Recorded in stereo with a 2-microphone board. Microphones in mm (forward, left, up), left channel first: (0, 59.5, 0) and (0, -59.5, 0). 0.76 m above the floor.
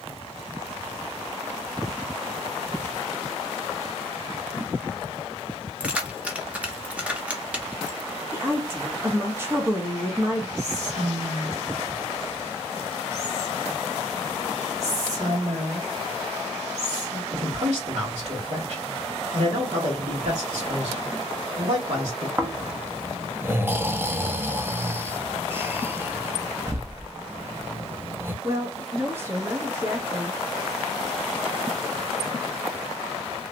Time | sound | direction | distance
5.8 | keys jangling | 10° right (ahead or behind) | 0.6 m
8.3 | a woman speaking | 20° right (ahead or behind) | 1.0 m
10.6 | whispering | 65° right (ahead or behind) | 1.6 m
17.3 | a man speaking | 70° right (ahead or behind) | 1.6 m
22.4 | snoring | 20° right (ahead or behind) | 0.5 m
28.4 | a woman speaking | 20° right (ahead or behind) | 1.0 m